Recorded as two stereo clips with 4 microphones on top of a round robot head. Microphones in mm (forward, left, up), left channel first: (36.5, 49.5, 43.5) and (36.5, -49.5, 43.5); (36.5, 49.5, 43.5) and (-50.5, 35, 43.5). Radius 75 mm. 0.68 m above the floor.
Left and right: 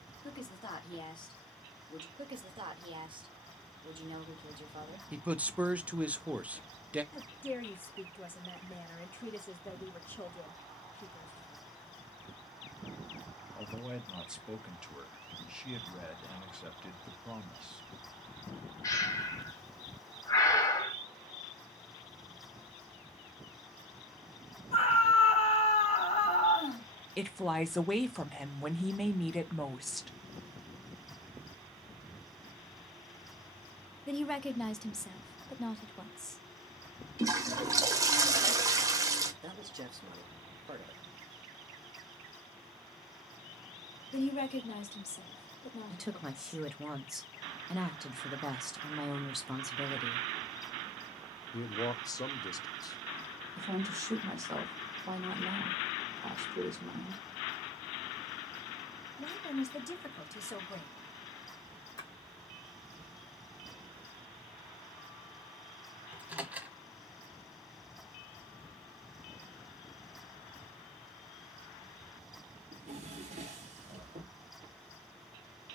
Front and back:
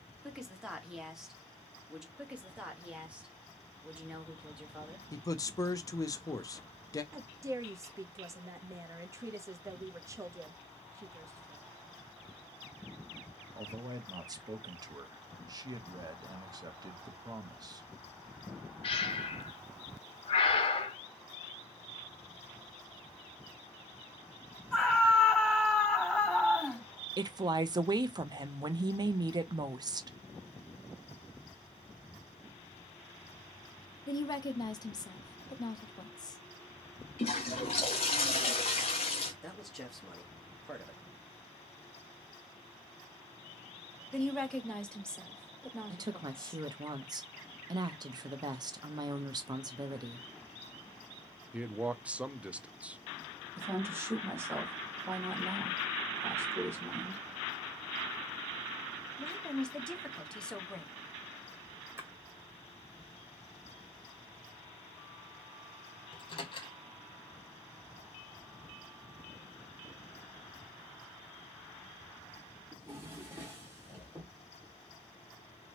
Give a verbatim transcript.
Quick as the thought, he asked. Would you quick as the thought, he asked. Would you know who killed your father? He put spurs to his horse. Deck. How dare you speak to us in that manner and treat us as though we were children? She burst. Although I had not spoken to her, she had read and accepted the promise. It flies away from him when he may need it most. Then he recognized himself, but not at once. That was Jeff's money. Part of it. Then he recognized himself, but not I at once. I took my cue at once, and acted for the best on my own responsibility. He had walked some distance. If I'm to shoot myself, why not now? Passed through his mind. Why then is the difficulty so great?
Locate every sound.
0.2 s a woman speaking: 105° left, 1.5 m
2.2 s a woman speaking: 95° right, 1.2 m
5.1 s a man speaking: 20° right, 0.6 m
7.1 s a woman speaking: 150° left, 0.8 m
13.5 s a man speaking: 170° right, 0.9 m
18.8 s breathing: 30° left, 0.8 m
24.7 s a scream: 95° left, 2.0 m
27.2 s a woman speaking: straight behind, 0.6 m
34.1 s a woman speaking: 5° left, 0.6 m
37.2 s a toilet flushing: 35° right, 0.7 m
39.4 s a man speaking: 80° right, 1.0 m
44.1 s a woman speaking: 90° left, 1.7 m
45.9 s a woman speaking: 175° right, 0.8 m
51.5 s a man speaking: 120° left, 0.5 m
53.6 s a woman speaking: 125° right, 1.3 m
59.2 s a woman speaking: 80° left, 0.7 m
62.0 s a splash: 135° left, 1.6 m
66.1 s a microwave: 15° right, 1.4 m
72.7 s a drawer: 100° right, 0.9 m